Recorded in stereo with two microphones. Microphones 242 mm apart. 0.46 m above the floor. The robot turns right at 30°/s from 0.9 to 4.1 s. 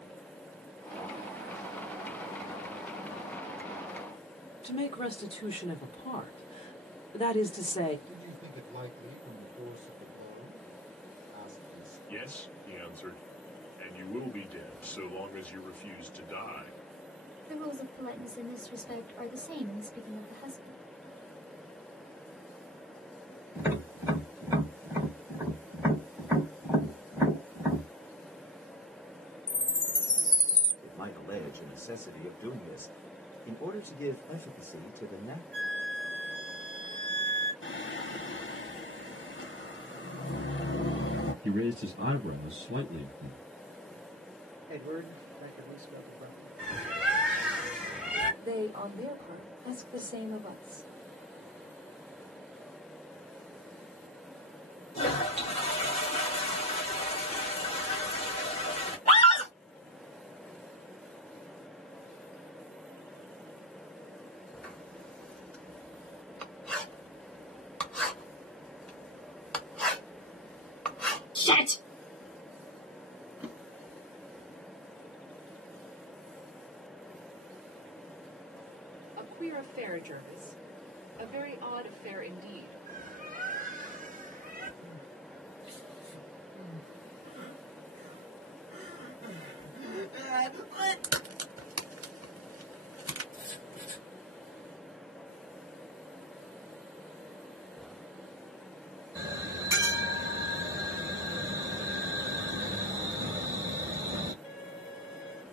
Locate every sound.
4.6 s a woman speaking: 25° left (ahead or behind), 0.9 m
8.1 s a man speaking: 30° right (ahead or behind), 1.2 m
12.1 s a man speaking: 5° left (ahead or behind), 1.0 m
17.5 s a woman speaking: 5° left (ahead or behind), 1.5 m
23.6 s tapping: 10° right (ahead or behind), 1.4 m
29.5 s a chime: 55° left (ahead or behind), 0.9 m
30.8 s a man speaking: 10° left (ahead or behind), 0.8 m
35.5 s a flute: 5° left (ahead or behind), 1.5 m
37.6 s singing: 50° left (ahead or behind), 0.6 m
41.4 s a man speaking: 50° right (ahead or behind), 1.1 m
44.7 s a man speaking: 30° right (ahead or behind), 1.0 m
46.6 s a bird: 5° right (ahead or behind), 1.6 m
48.4 s a woman speaking: 15° right (ahead or behind), 1.5 m
55.0 s a toilet flushing: 25° left (ahead or behind), 1.3 m
59.1 s a scream: 25° left (ahead or behind), 1.3 m
64.6 s writing: 5° left (ahead or behind), 0.8 m
71.3 s a shout: 20° left (ahead or behind), 0.8 m
73.4 s a drawer: 5° right (ahead or behind), 0.8 m
79.2 s a woman speaking: 30° right (ahead or behind), 1.0 m
82.9 s a bird: 35° right (ahead or behind), 0.6 m
84.8 s crying: 25° right (ahead or behind), 1.7 m
91.0 s a crack: 75° right (ahead or behind), 0.6 m
93.3 s writing: 30° left (ahead or behind), 0.9 m
99.2 s a bell: 15° right (ahead or behind), 1.1 m
104.4 s a violin: 20° left (ahead or behind), 1.7 m